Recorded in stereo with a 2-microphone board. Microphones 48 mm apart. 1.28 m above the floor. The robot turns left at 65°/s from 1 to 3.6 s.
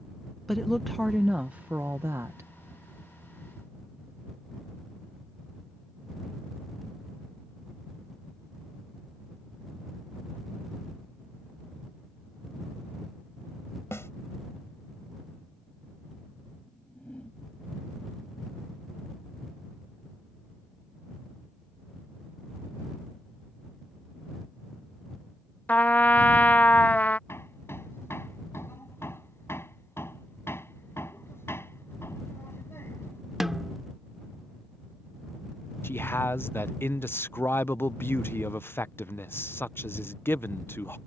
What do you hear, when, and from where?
0.5 s a woman speaking: 5° left; by 2.5 s 95° right
13.9 s a snare drum: 65° left (ahead or behind)
16.6 s a whoosh: 30° left (ahead or behind)
25.7 s a trumpet: 35° left (ahead or behind)
27.3 s hammering: 55° left (ahead or behind)
33.4 s a snare drum: 5° right (ahead or behind)
35.8 s a man speaking: 50° left (ahead or behind)